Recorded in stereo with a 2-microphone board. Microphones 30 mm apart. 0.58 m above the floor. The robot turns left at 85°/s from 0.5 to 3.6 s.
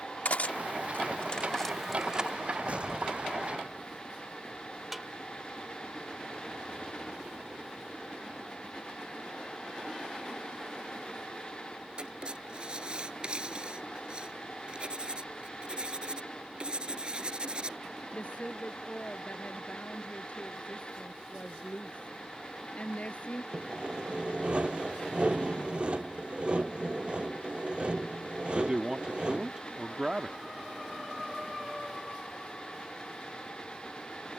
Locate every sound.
0.2 s cutlery clinking: 55° left (ahead or behind); by 2.3 s 40° right (ahead or behind)
2.7 s an explosion: 130° right; by 4.1 s 150° left
4.9 s a snare drum: 10° right (ahead or behind)
12.0 s writing: 30° right (ahead or behind)
18.1 s a woman speaking: 45° left (ahead or behind)
23.5 s sawing: 45° right (ahead or behind)
28.5 s a man speaking: 30° right (ahead or behind)